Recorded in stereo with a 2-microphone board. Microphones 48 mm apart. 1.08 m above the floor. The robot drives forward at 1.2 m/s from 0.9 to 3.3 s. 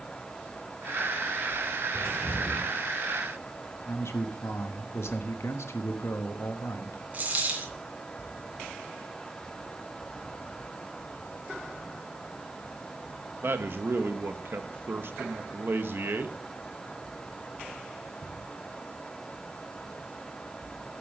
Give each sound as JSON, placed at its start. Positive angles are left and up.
{"t": 1.9, "sound": "a cupboard door", "side_deg": 35, "distance_m": 2.0}
{"t": 3.9, "sound": "a man speaking", "side_deg": 75, "distance_m": 1.2}
{"t": 7.1, "sound": "a dropped coin", "side_deg": -35, "distance_m": 2.5}
{"t": 13.4, "sound": "a man speaking", "side_deg": -55, "distance_m": 1.0}